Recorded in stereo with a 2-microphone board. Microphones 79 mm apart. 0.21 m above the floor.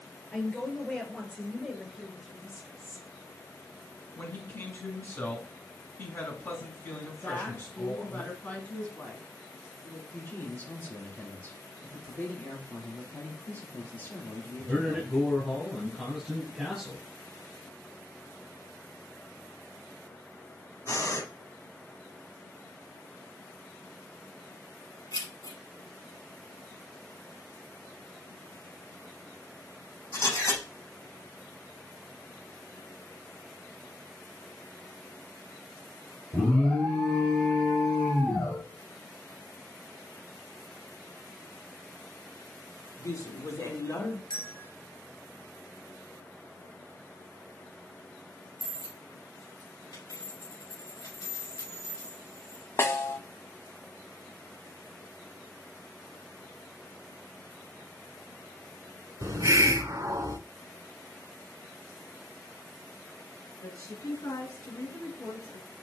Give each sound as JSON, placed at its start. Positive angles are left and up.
{"t": 0.3, "sound": "a woman speaking", "side_deg": 10, "distance_m": 3.5}
{"t": 4.2, "sound": "a man speaking", "side_deg": 30, "distance_m": 2.5}
{"t": 7.2, "sound": "a woman speaking", "side_deg": 20, "distance_m": 1.8}
{"t": 10.1, "sound": "a man speaking", "side_deg": 25, "distance_m": 5.0}
{"t": 14.6, "sound": "a man speaking", "side_deg": -5, "distance_m": 3.5}
{"t": 20.9, "sound": "breathing", "side_deg": 45, "distance_m": 0.9}
{"t": 25.1, "sound": "keys jangling", "side_deg": 55, "distance_m": 1.4}
{"t": 30.1, "sound": "a camera shutter", "side_deg": 35, "distance_m": 6.0}
{"t": 36.3, "sound": "an alarm", "side_deg": 15, "distance_m": 3.5}
{"t": 43.0, "sound": "a woman speaking", "side_deg": 45, "distance_m": 2.5}
{"t": 44.3, "sound": "a bell", "side_deg": 60, "distance_m": 3.5}
{"t": 48.6, "sound": "a dropped coin", "side_deg": 55, "distance_m": 4.5}
{"t": 52.8, "sound": "a snare drum", "side_deg": 30, "distance_m": 0.7}
{"t": 59.2, "sound": "a hiss", "side_deg": -45, "distance_m": 0.7}
{"t": 63.6, "sound": "a woman speaking", "side_deg": 45, "distance_m": 3.0}